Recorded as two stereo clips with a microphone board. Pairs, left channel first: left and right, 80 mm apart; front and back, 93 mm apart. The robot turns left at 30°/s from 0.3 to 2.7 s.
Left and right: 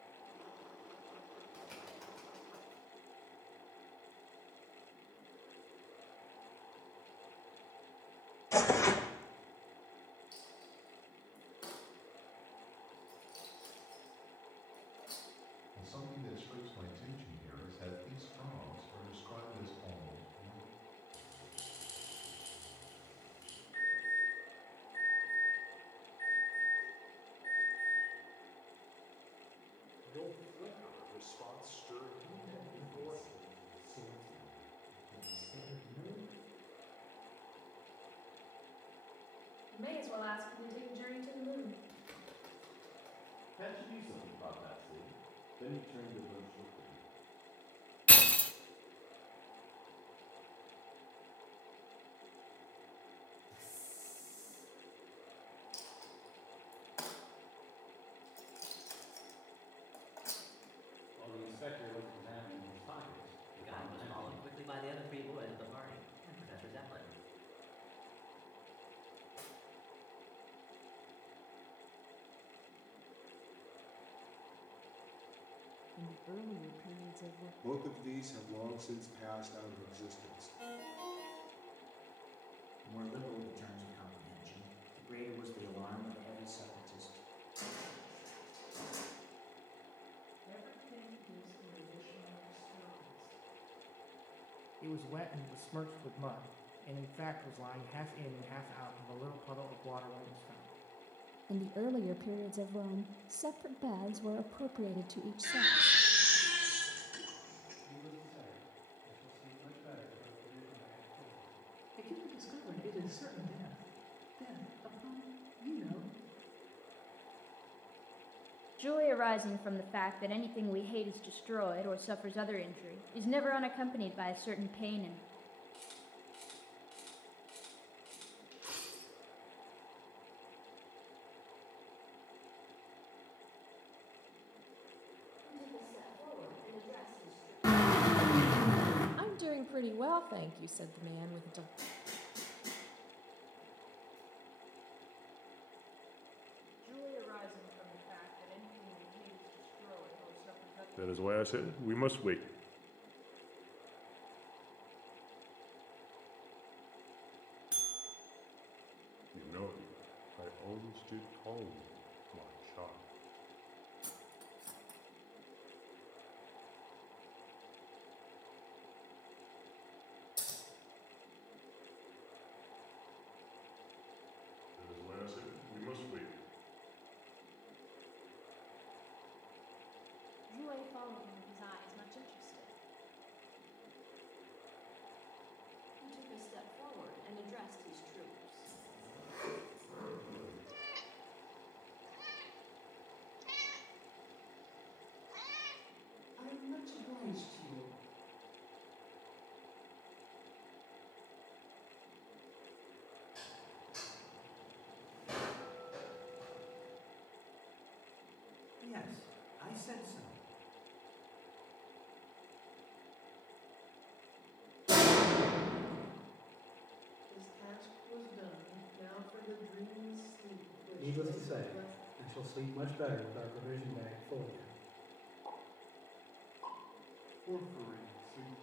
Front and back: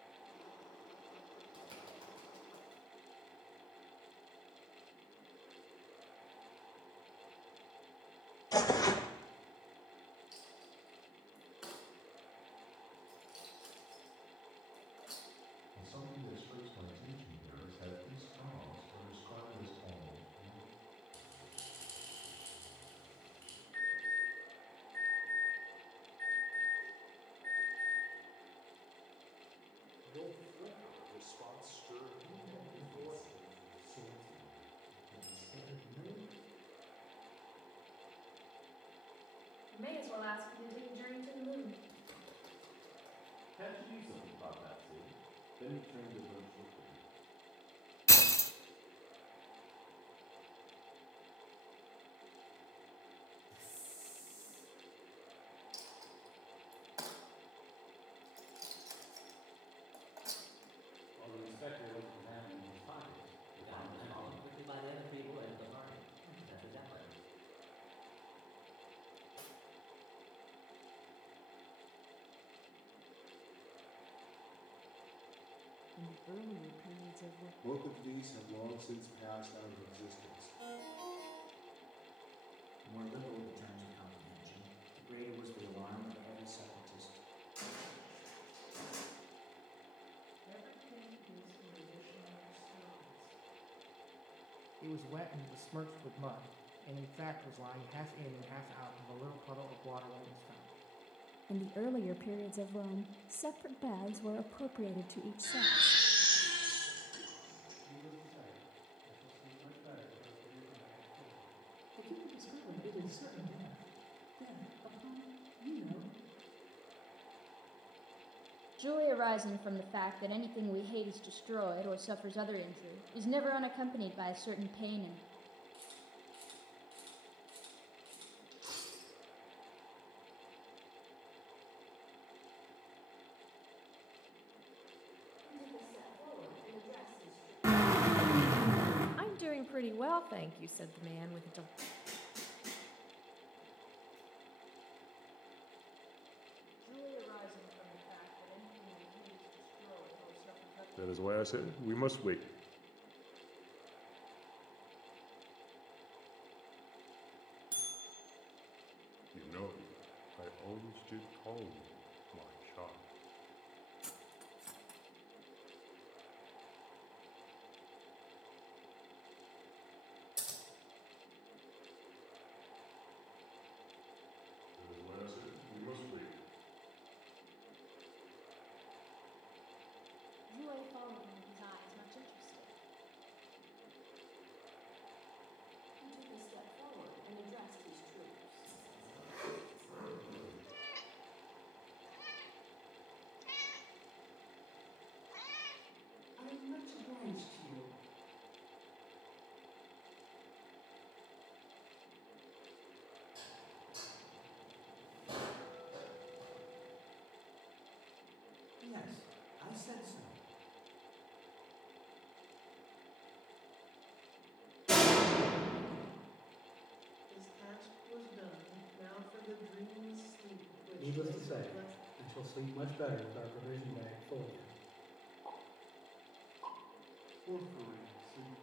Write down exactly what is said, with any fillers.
Something that strikes my attention here is that these frogs are described as all white. No flat response stirred before may as well ask me to take a journey to the moon. Can't you do something about that, Sid? Then he turned to Bush with him. Well, the inspector was examining his pockets. We got him followed quickly by the other people into the party. That's exactly. In earlier periods of work. Both of these have long since passed out of existence. The more liberal the terms of comprehension, the greater was the alarm of every separatist. Everything is an additional disturbance. It was wet and besmirched with mud, and in fact was lying half in and half out of a little puddle of water when it was found. In the earlier periods of Rome, separate baths were appropriated to each sex. I came to discover it is certain death. Death upon, you know. Joy arising from the fact that anything we hate is destroyed or suffers other injury is never unaccompanied by a certain pain and pretty well, thank you, said the man with a dog. Joy arising from the fact that anything we hate is destroyed or suffers other. That is why I said we must wait. You know, I always did call you my child. Following his eyes, much interested. He took a step forward and addressed his troops. I am much obliged to you. Yes, I said so. Needless to say, I shall sleep much better with our provision bag full again. Porphyry, see.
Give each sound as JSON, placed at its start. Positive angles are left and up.
{"t": 1.5, "sound": "a bird", "azimuth_deg": -165, "distance_m": 4.0}
{"t": 8.5, "sound": "tearing paper", "azimuth_deg": 45, "distance_m": 0.8}
{"t": 10.3, "sound": "a dropped coin", "azimuth_deg": 95, "distance_m": 4.0}
{"t": 15.8, "sound": "a man speaking", "azimuth_deg": -165, "distance_m": 3.5}
{"t": 21.1, "sound": "a bell", "azimuth_deg": 60, "distance_m": 4.5}
{"t": 23.7, "sound": "an alarm", "azimuth_deg": 70, "distance_m": 6.0}
{"t": 30.1, "sound": "a man speaking", "azimuth_deg": 165, "distance_m": 2.5}
{"t": 32.2, "sound": "a man speaking", "azimuth_deg": 85, "distance_m": 3.5}
{"t": 35.2, "sound": "a bell", "azimuth_deg": 155, "distance_m": 3.5}
{"t": 39.7, "sound": "a woman speaking", "azimuth_deg": 65, "distance_m": 4.0}
{"t": 41.9, "sound": "a bird", "azimuth_deg": -160, "distance_m": 2.5}
{"t": 43.6, "sound": "a man speaking", "azimuth_deg": 110, "distance_m": 2.5}
{"t": 48.1, "sound": "breaking glass", "azimuth_deg": 30, "distance_m": 0.5}
{"t": 53.5, "sound": "a hiss", "azimuth_deg": 130, "distance_m": 4.5}
{"t": 55.7, "sound": "a dropped coin", "azimuth_deg": 135, "distance_m": 1.9}
{"t": 61.2, "sound": "a man speaking", "azimuth_deg": 50, "distance_m": 2.5}
{"t": 63.6, "sound": "a man speaking", "azimuth_deg": 180, "distance_m": 3.5}
{"t": 69.1, "sound": "cutlery clinking", "azimuth_deg": 40, "distance_m": 3.0}
{"t": 76.0, "sound": "a woman speaking", "azimuth_deg": 50, "distance_m": 1.0}
{"t": 77.6, "sound": "a man speaking", "azimuth_deg": 0, "distance_m": 1.9}
{"t": 80.6, "sound": "a ringtone", "azimuth_deg": -160, "distance_m": 3.0}
{"t": 82.8, "sound": "a man speaking", "azimuth_deg": 135, "distance_m": 3.0}
{"t": 87.5, "sound": "a cupboard door", "azimuth_deg": 80, "distance_m": 8.0}
{"t": 90.5, "sound": "a woman speaking", "azimuth_deg": 115, "distance_m": 7.0}
{"t": 94.8, "sound": "a man speaking", "azimuth_deg": 140, "distance_m": 1.1}
{"t": 101.5, "sound": "a woman speaking", "azimuth_deg": -65, "distance_m": 0.6}
{"t": 105.4, "sound": "a baby crying", "azimuth_deg": -155, "distance_m": 3.5}
{"t": 107.8, "sound": "a man speaking", "azimuth_deg": 140, "distance_m": 5.5}
{"t": 112.0, "sound": "a woman speaking", "azimuth_deg": -165, "distance_m": 3.0}
{"t": 118.8, "sound": "a woman speaking", "azimuth_deg": 155, "distance_m": 0.5}
{"t": 125.7, "sound": "a camera shutter", "azimuth_deg": 170, "distance_m": 4.0}
{"t": 128.5, "sound": "a dropped coin", "azimuth_deg": -150, "distance_m": 1.3}
{"t": 135.4, "sound": "a woman speaking", "azimuth_deg": 55, "distance_m": 3.5}
{"t": 137.6, "sound": "a drill", "azimuth_deg": 125, "distance_m": 1.5}
{"t": 139.2, "sound": "a woman speaking", "azimuth_deg": -75, "distance_m": 0.6}
{"t": 141.8, "sound": "a gunshot", "azimuth_deg": 90, "distance_m": 8.5}
{"t": 146.8, "sound": "a woman speaking", "azimuth_deg": -30, "distance_m": 1.8}
{"t": 151.0, "sound": "a man speaking", "azimuth_deg": 30, "distance_m": 0.6}
{"t": 157.7, "sound": "a bell", "azimuth_deg": -165, "distance_m": 2.5}
{"t": 159.3, "sound": "a man speaking", "azimuth_deg": -65, "distance_m": 1.0}
{"t": 164.0, "sound": "cutlery clinking", "azimuth_deg": -95, "distance_m": 0.8}
{"t": 170.4, "sound": "scissors", "azimuth_deg": 95, "distance_m": 3.0}
{"t": 174.8, "sound": "a man speaking", "azimuth_deg": -170, "distance_m": 5.0}
{"t": 180.5, "sound": "a woman speaking", "azimuth_deg": 140, "distance_m": 1.7}
{"t": 186.0, "sound": "a woman speaking", "azimuth_deg": 175, "distance_m": 2.5}
{"t": 188.7, "sound": "a zipper", "azimuth_deg": 105, "distance_m": 8.5}
{"t": 190.7, "sound": "a cat meowing", "azimuth_deg": -55, "distance_m": 0.6}
{"t": 196.4, "sound": "a woman speaking", "azimuth_deg": 65, "distance_m": 4.0}
{"t": 203.3, "sound": "dishes clattering", "azimuth_deg": 170, "distance_m": 3.5}
{"t": 208.8, "sound": "a man speaking", "azimuth_deg": 155, "distance_m": 2.5}
{"t": 214.9, "sound": "a door slam", "azimuth_deg": -85, "distance_m": 2.0}
{"t": 217.3, "sound": "a woman speaking", "azimuth_deg": 85, "distance_m": 3.5}
{"t": 221.0, "sound": "a man speaking", "azimuth_deg": -45, "distance_m": 2.5}
{"t": 225.4, "sound": "a pop", "azimuth_deg": 75, "distance_m": 7.0}
{"t": 227.5, "sound": "a man speaking", "azimuth_deg": 145, "distance_m": 2.5}